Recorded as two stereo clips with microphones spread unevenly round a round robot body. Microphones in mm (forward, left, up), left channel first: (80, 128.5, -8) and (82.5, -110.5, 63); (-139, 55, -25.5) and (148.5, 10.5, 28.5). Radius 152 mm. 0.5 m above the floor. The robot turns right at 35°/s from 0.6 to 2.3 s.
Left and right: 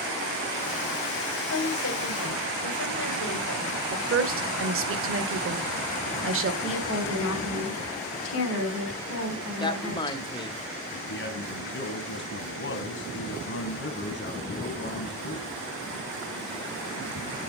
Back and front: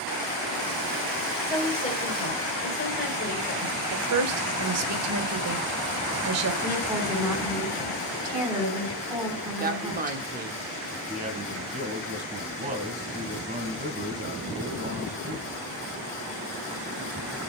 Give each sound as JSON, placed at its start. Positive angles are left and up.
{"t": 1.5, "sound": "a woman speaking", "azimuth_deg": 90, "distance_m": 3.5}
{"t": 3.9, "sound": "a woman speaking", "azimuth_deg": -50, "distance_m": 1.7}
{"t": 6.6, "sound": "a woman speaking", "azimuth_deg": 70, "distance_m": 5.0}
{"t": 9.6, "sound": "a woman speaking", "azimuth_deg": 50, "distance_m": 1.7}
{"t": 10.9, "sound": "a man speaking", "azimuth_deg": 55, "distance_m": 3.5}